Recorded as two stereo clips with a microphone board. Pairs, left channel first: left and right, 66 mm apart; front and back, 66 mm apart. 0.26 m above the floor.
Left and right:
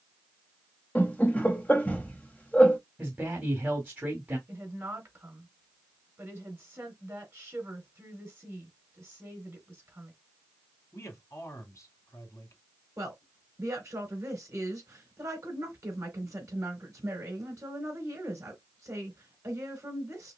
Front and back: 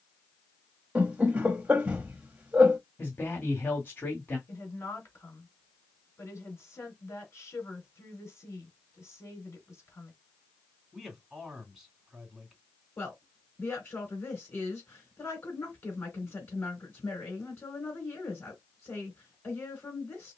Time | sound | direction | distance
0.9 | laughter | 130° left | 1.0 m
3.0 | a man speaking | 35° right | 1.6 m
4.5 | a woman speaking | 40° right | 2 m
10.9 | a man speaking | 105° left | 2.5 m
13.0 | a woman speaking | 55° right | 3 m